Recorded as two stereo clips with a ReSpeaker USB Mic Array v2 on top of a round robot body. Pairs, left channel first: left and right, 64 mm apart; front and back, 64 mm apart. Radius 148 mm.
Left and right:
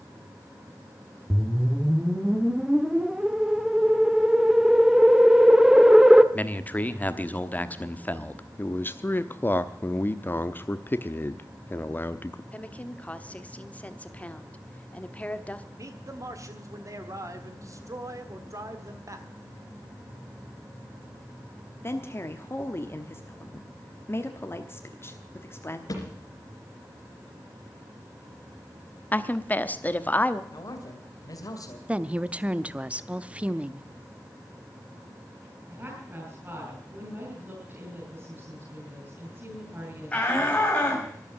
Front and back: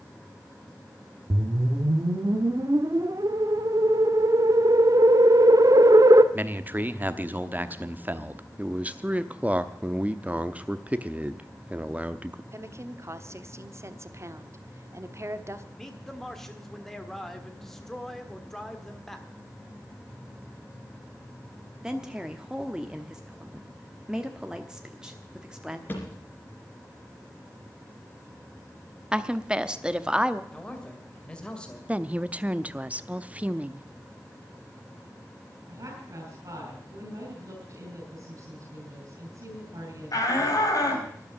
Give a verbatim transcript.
Many a tree have these old axemen felled. It was three o'clock when wheat donks were picketed and allowed to grow. Pemmican cost sixteen cents a pound, and a pair of duff... Meet the Martians when they arrive and destroy or drive them back. Then Terry, wholly in his element, made a polite speech with explanatory. I confess that if I were... How are they? His household. Then he returned to us, all fuming. Half past five, we might have looked in at the Simpsons windows and seen the party. Ah!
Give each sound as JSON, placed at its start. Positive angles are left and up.
{"t": 1.3, "sound": "a whoosh", "azimuth_deg": -170, "distance_m": 1.0}
{"t": 6.3, "sound": "a man speaking", "azimuth_deg": 140, "distance_m": 1.3}
{"t": 8.6, "sound": "a man speaking", "azimuth_deg": 125, "distance_m": 0.8}
{"t": 12.5, "sound": "a woman speaking", "azimuth_deg": 155, "distance_m": 1.4}
{"t": 15.8, "sound": "a man speaking", "azimuth_deg": -85, "distance_m": 1.7}
{"t": 21.8, "sound": "a woman speaking", "azimuth_deg": 105, "distance_m": 1.3}
{"t": 25.9, "sound": "a thud", "azimuth_deg": 60, "distance_m": 3.0}
{"t": 29.1, "sound": "a woman speaking", "azimuth_deg": 120, "distance_m": 1.2}
{"t": 30.5, "sound": "a man speaking", "azimuth_deg": 75, "distance_m": 2.5}
{"t": 31.9, "sound": "a woman speaking", "azimuth_deg": -135, "distance_m": 0.8}
{"t": 35.7, "sound": "a woman speaking", "azimuth_deg": -150, "distance_m": 5.5}
{"t": 40.1, "sound": "a shout", "azimuth_deg": 20, "distance_m": 4.5}